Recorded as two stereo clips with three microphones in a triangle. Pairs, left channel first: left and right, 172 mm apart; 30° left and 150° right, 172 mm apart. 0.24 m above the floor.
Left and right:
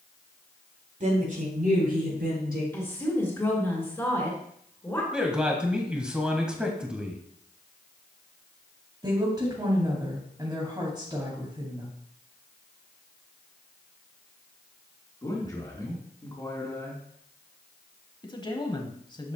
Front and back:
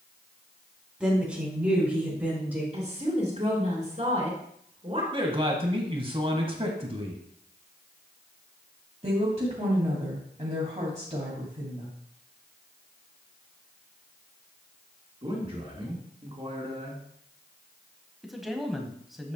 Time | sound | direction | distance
1.0 | a woman speaking | 65° right | 2.5 m
2.7 | a woman speaking | 165° left | 3 m
5.1 | a man speaking | 170° right | 1.1 m
9.0 | a woman speaking | 140° right | 1.8 m
15.2 | a man speaking | 155° left | 2.5 m
18.2 | a man speaking | 120° left | 1.0 m